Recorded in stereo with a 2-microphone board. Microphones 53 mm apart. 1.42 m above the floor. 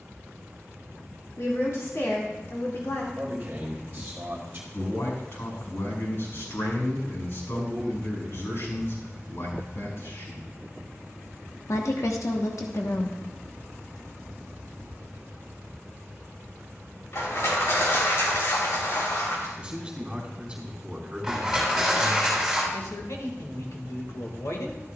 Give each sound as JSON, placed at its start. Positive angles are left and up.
{"t": 1.4, "sound": "a woman speaking", "side_deg": 60, "distance_m": 2.0}
{"t": 3.1, "sound": "a man speaking", "side_deg": -30, "distance_m": 1.5}
{"t": 4.7, "sound": "a man speaking", "side_deg": 55, "distance_m": 5.5}
{"t": 11.7, "sound": "a woman speaking", "side_deg": 75, "distance_m": 1.0}
{"t": 17.1, "sound": "crushing", "side_deg": 65, "distance_m": 3.0}
{"t": 19.6, "sound": "a man speaking", "side_deg": -20, "distance_m": 3.0}
{"t": 21.2, "sound": "crushing", "side_deg": -5, "distance_m": 4.5}
{"t": 22.7, "sound": "a man speaking", "side_deg": 75, "distance_m": 1.9}